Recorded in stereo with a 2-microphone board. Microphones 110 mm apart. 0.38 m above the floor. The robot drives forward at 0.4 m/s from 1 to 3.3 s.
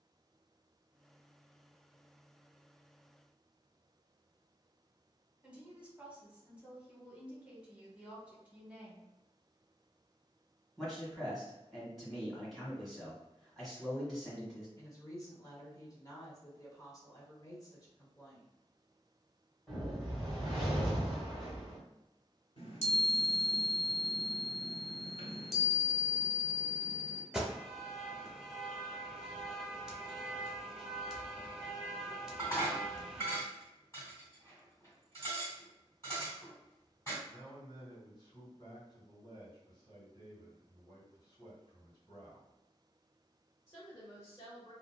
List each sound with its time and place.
5.4 s a woman speaking: 10° right (ahead or behind), 0.9 m
10.8 s a man speaking: centre (ahead or behind), 1.4 m
14.8 s a woman speaking: 35° left (ahead or behind), 1.2 m
19.7 s a whoosh: 5° left (ahead or behind), 1.7 m
22.6 s a chime: 80° left, 1.4 m
25.2 s a chime: 5° right (ahead or behind), 0.7 m
27.3 s an alarm: 5° right (ahead or behind), 0.6 m
32.4 s dishes clattering: 25° left (ahead or behind), 2.0 m
37.3 s a man speaking: 40° left (ahead or behind), 1.9 m
43.7 s a woman speaking: 30° left (ahead or behind), 1.0 m